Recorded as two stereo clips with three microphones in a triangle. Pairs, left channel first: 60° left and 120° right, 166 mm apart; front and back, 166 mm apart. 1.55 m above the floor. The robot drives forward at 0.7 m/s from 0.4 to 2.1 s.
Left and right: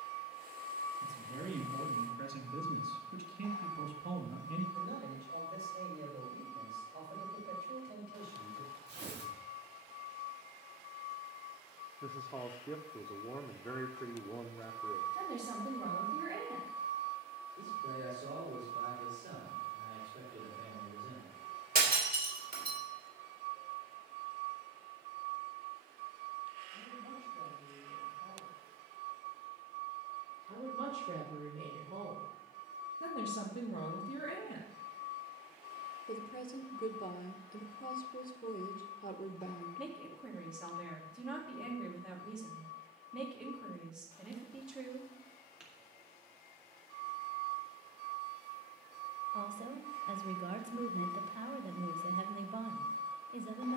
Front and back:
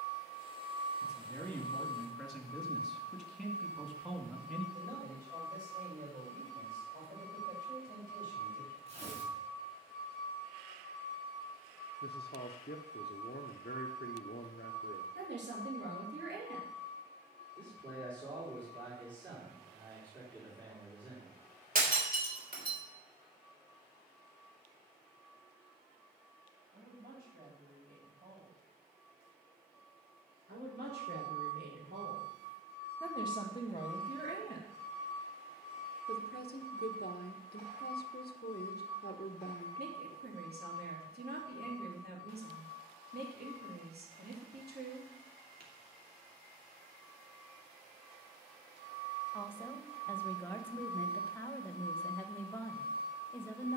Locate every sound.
1.0 s a man speaking: 70° right, 2.5 m; by 4.6 s 90° right, 2 m
4.7 s a man speaking: 145° right, 6.5 m
8.9 s tearing paper: 130° right, 5 m
12.0 s a man speaking: 15° right, 0.8 m
15.2 s a woman speaking: 170° left, 3.5 m
17.6 s a man speaking: 120° right, 3 m
21.8 s breaking glass: 150° right, 3 m
26.7 s a woman speaking: 155° right, 7 m
30.5 s a woman speaking: 165° right, 4.5 m
33.0 s a woman speaking: 65° left, 1.9 m
36.1 s a woman speaking: 25° left, 1.2 m
39.8 s a woman speaking: 155° left, 3 m
45.6 s tapping: 155° left, 2 m
49.3 s a woman speaking: 75° right, 1.3 m